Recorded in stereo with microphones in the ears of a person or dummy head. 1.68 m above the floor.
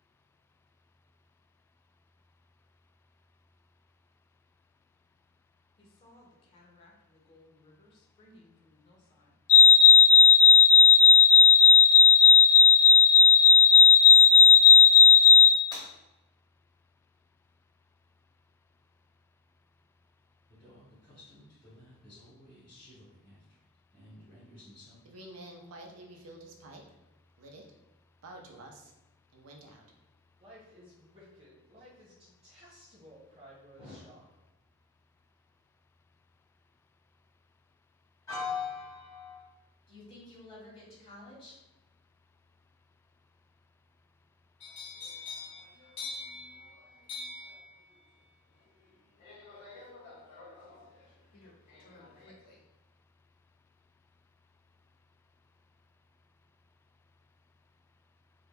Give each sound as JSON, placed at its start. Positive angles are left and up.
{"t": 5.8, "sound": "a woman speaking", "side_deg": 30, "distance_m": 0.6}
{"t": 9.5, "sound": "a fire alarm", "side_deg": 35, "distance_m": 0.5}
{"t": 15.7, "sound": "breaking glass", "side_deg": -20, "distance_m": 1.3}
{"t": 20.5, "sound": "a man speaking", "side_deg": 25, "distance_m": 1.2}
{"t": 25.1, "sound": "a woman speaking", "side_deg": -80, "distance_m": 0.5}
{"t": 30.4, "sound": "a woman speaking", "side_deg": -30, "distance_m": 1.1}
{"t": 33.8, "sound": "a thud", "side_deg": -25, "distance_m": 1.6}
{"t": 38.3, "sound": "a piano", "side_deg": 15, "distance_m": 1.5}
{"t": 39.9, "sound": "a woman speaking", "side_deg": 30, "distance_m": 1.1}
{"t": 44.6, "sound": "a bell", "side_deg": 30, "distance_m": 0.6}
{"t": 51.3, "sound": "a man speaking", "side_deg": 55, "distance_m": 0.9}